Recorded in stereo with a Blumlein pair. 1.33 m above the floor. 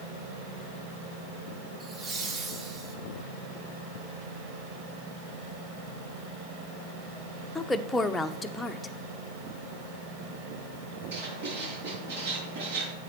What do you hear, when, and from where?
1.8 s laughter: 30° right, 3 m
7.5 s a woman speaking: 10° left, 0.8 m
11.1 s writing: 60° right, 7 m